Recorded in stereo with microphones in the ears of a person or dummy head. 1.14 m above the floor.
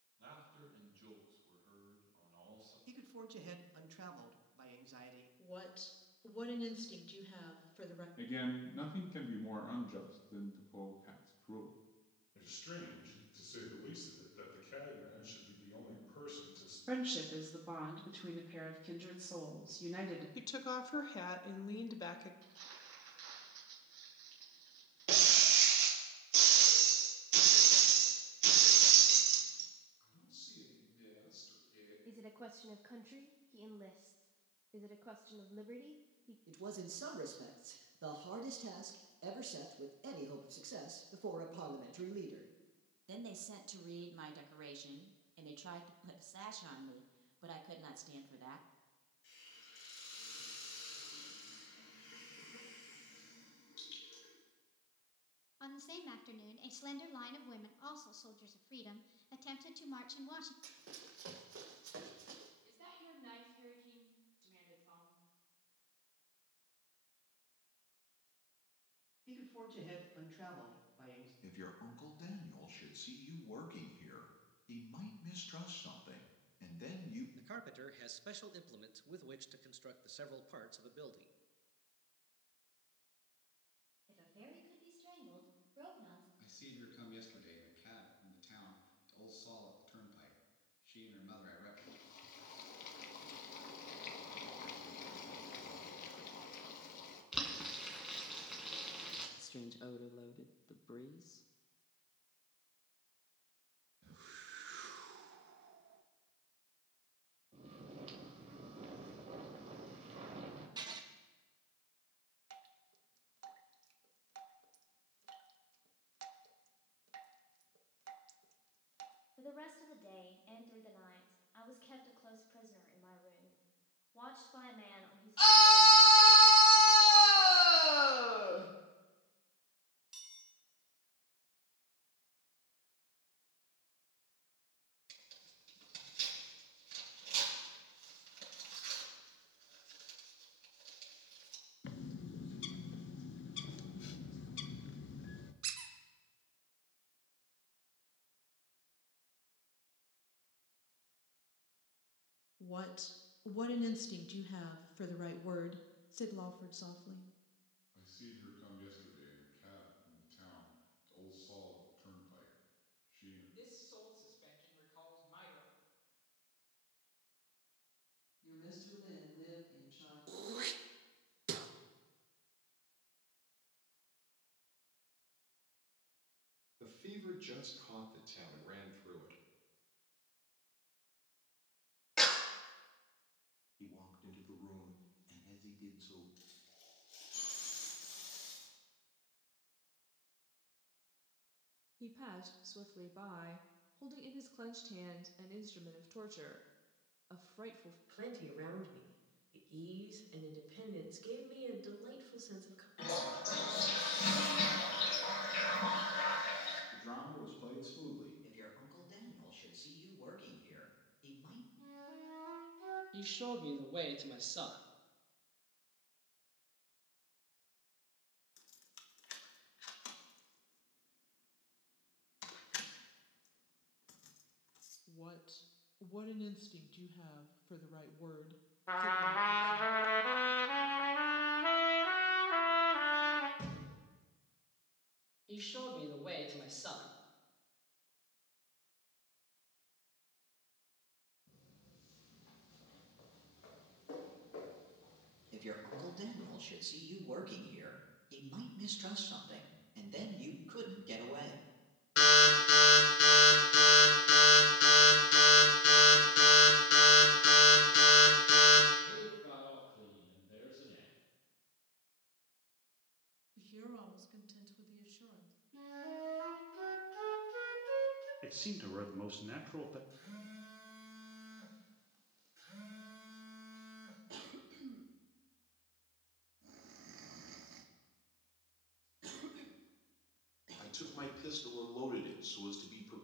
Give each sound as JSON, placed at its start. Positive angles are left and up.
{"t": 0.2, "sound": "a man speaking", "side_deg": -60, "distance_m": 6.5}
{"t": 2.9, "sound": "a man speaking", "side_deg": -90, "distance_m": 1.3}
{"t": 5.4, "sound": "a woman speaking", "side_deg": 5, "distance_m": 2.0}
{"t": 8.2, "sound": "a man speaking", "side_deg": 15, "distance_m": 1.5}
{"t": 12.3, "sound": "a man speaking", "side_deg": 60, "distance_m": 4.5}
{"t": 16.9, "sound": "a woman speaking", "side_deg": -10, "distance_m": 1.7}
{"t": 20.4, "sound": "a woman speaking", "side_deg": 20, "distance_m": 0.9}
{"t": 22.4, "sound": "crumpling", "side_deg": -85, "distance_m": 4.5}
{"t": 25.1, "sound": "breaking glass", "side_deg": -60, "distance_m": 2.5}
{"t": 30.0, "sound": "a man speaking", "side_deg": 80, "distance_m": 7.5}
{"t": 32.0, "sound": "a woman speaking", "side_deg": -15, "distance_m": 0.8}
{"t": 36.5, "sound": "a man speaking", "side_deg": -60, "distance_m": 0.9}
{"t": 43.1, "sound": "a woman speaking", "side_deg": -75, "distance_m": 0.9}
{"t": 49.2, "sound": "a hiss", "side_deg": 75, "distance_m": 5.0}
{"t": 55.6, "sound": "a woman speaking", "side_deg": 20, "distance_m": 0.9}
{"t": 60.6, "sound": "running footsteps", "side_deg": -55, "distance_m": 2.5}
{"t": 62.6, "sound": "a woman speaking", "side_deg": -55, "distance_m": 3.5}
{"t": 69.3, "sound": "a man speaking", "side_deg": 5, "distance_m": 2.5}
{"t": 71.4, "sound": "a man speaking", "side_deg": 55, "distance_m": 1.4}
{"t": 77.4, "sound": "a man speaking", "side_deg": -60, "distance_m": 0.8}
{"t": 84.1, "sound": "a woman speaking", "side_deg": -25, "distance_m": 4.5}
{"t": 86.4, "sound": "a man speaking", "side_deg": 55, "distance_m": 6.0}
{"t": 91.8, "sound": "boiling", "side_deg": 45, "distance_m": 1.3}
{"t": 97.3, "sound": "boiling", "side_deg": -5, "distance_m": 2.0}
{"t": 99.4, "sound": "a man speaking", "side_deg": 20, "distance_m": 0.5}
{"t": 104.0, "sound": "a whoosh", "side_deg": -55, "distance_m": 0.8}
{"t": 107.5, "sound": "snoring", "side_deg": -40, "distance_m": 1.9}
{"t": 110.8, "sound": "writing", "side_deg": -15, "distance_m": 0.7}
{"t": 112.5, "sound": "dripping", "side_deg": -75, "distance_m": 0.9}
{"t": 119.4, "sound": "a woman speaking", "side_deg": 15, "distance_m": 2.0}
{"t": 125.4, "sound": "a scream", "side_deg": 30, "distance_m": 1.8}
{"t": 130.1, "sound": "a chime", "side_deg": 0, "distance_m": 2.0}
{"t": 135.1, "sound": "tearing paper", "side_deg": -55, "distance_m": 5.5}
{"t": 141.8, "sound": "a bird", "side_deg": 60, "distance_m": 0.6}
{"t": 145.6, "sound": "a squeak", "side_deg": -80, "distance_m": 1.0}
{"t": 152.6, "sound": "a woman speaking", "side_deg": 65, "distance_m": 1.0}
{"t": 157.9, "sound": "a man speaking", "side_deg": 55, "distance_m": 5.5}
{"t": 163.6, "sound": "a woman speaking", "side_deg": 35, "distance_m": 6.0}
{"t": 168.4, "sound": "a woman speaking", "side_deg": 85, "distance_m": 7.5}
{"t": 170.3, "sound": "throat clearing", "side_deg": -50, "distance_m": 1.0}
{"t": 176.8, "sound": "a man speaking", "side_deg": -45, "distance_m": 3.0}
{"t": 182.2, "sound": "a clap", "side_deg": 0, "distance_m": 1.8}
{"t": 183.8, "sound": "a man speaking", "side_deg": 30, "distance_m": 2.0}
{"t": 186.4, "sound": "a dropped coin", "side_deg": 70, "distance_m": 4.5}
{"t": 192.0, "sound": "a woman speaking", "side_deg": -10, "distance_m": 0.6}
{"t": 198.1, "sound": "a woman speaking", "side_deg": -80, "distance_m": 4.0}
{"t": 203.0, "sound": "a toilet flushing", "side_deg": 50, "distance_m": 4.0}
{"t": 206.9, "sound": "a man speaking", "side_deg": 35, "distance_m": 5.5}
{"t": 208.4, "sound": "a man speaking", "side_deg": 50, "distance_m": 3.5}
{"t": 211.8, "sound": "a flute", "side_deg": -80, "distance_m": 5.5}
{"t": 213.1, "sound": "a man speaking", "side_deg": -30, "distance_m": 1.4}
{"t": 218.6, "sound": "keys jangling", "side_deg": 65, "distance_m": 0.7}
{"t": 225.1, "sound": "a woman speaking", "side_deg": 30, "distance_m": 0.7}
{"t": 228.9, "sound": "a trumpet", "side_deg": 15, "distance_m": 0.8}
{"t": 233.6, "sound": "a thud", "side_deg": 20, "distance_m": 4.5}
{"t": 235.5, "sound": "a man speaking", "side_deg": 0, "distance_m": 2.5}
{"t": 241.5, "sound": "footsteps", "side_deg": 60, "distance_m": 3.5}
{"t": 245.5, "sound": "a man speaking", "side_deg": -55, "distance_m": 5.5}
{"t": 252.2, "sound": "an alarm", "side_deg": 65, "distance_m": 5.0}
{"t": 259.0, "sound": "a man speaking", "side_deg": 85, "distance_m": 5.0}
{"t": 263.6, "sound": "a woman speaking", "side_deg": -80, "distance_m": 1.7}
{"t": 265.7, "sound": "a flute", "side_deg": -80, "distance_m": 4.5}
{"t": 268.4, "sound": "a man speaking", "side_deg": -10, "distance_m": 1.0}
{"t": 270.1, "sound": "a phone buzzing", "side_deg": -15, "distance_m": 2.0}
{"t": 274.3, "sound": "a cough", "side_deg": -65, "distance_m": 1.5}
{"t": 280.8, "sound": "a man speaking", "side_deg": 20, "distance_m": 2.5}